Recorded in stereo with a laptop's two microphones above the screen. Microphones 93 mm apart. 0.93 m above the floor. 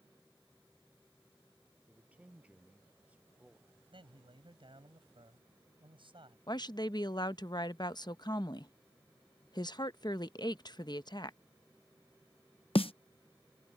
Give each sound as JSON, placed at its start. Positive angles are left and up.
{"t": 1.9, "sound": "a man speaking", "side_deg": -15}
{"t": 3.9, "sound": "a man speaking", "side_deg": -65}
{"t": 6.5, "sound": "a woman speaking", "side_deg": 50}
{"t": 12.8, "sound": "a snare drum", "side_deg": 75}